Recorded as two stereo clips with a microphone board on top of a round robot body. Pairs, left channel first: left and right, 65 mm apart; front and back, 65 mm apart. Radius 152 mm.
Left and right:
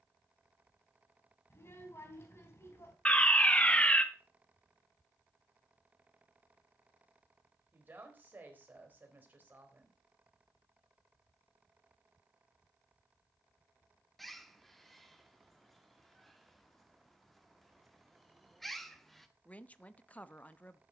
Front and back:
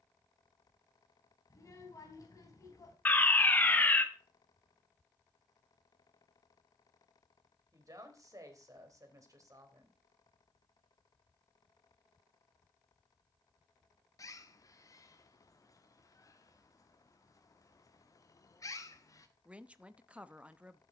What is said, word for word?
You don't say so, said Mister Sovereign. Wrench went to cover under a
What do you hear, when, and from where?
1.5 s a child speaking: 40° left, 3.5 m
3.0 s a fire alarm: 35° left, 1.8 m
7.7 s a woman speaking: 150° right, 3 m
14.2 s a bird: straight ahead, 1.9 m
19.4 s a woman speaking: 130° left, 1.1 m